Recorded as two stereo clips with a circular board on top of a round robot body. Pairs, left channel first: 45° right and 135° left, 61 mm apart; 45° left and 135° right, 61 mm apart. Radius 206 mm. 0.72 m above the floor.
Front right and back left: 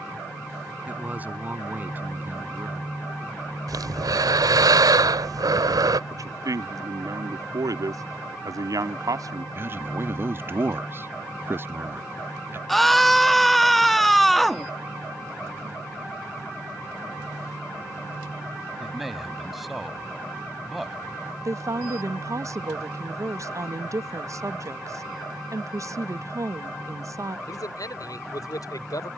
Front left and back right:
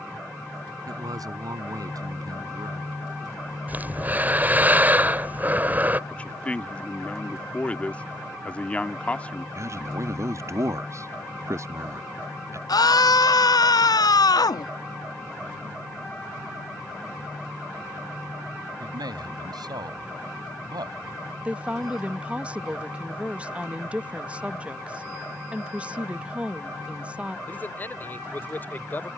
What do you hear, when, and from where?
0.9 s a man speaking: 155° right; by 3.0 s 165° right
3.7 s breathing: 160° left
6.1 s a man speaking: 115° left
9.6 s a man speaking: 175° right
12.7 s a scream: 45° left
18.8 s a man speaking: 135° right
21.4 s a woman speaking: 155° left
27.5 s a man speaking: 15° right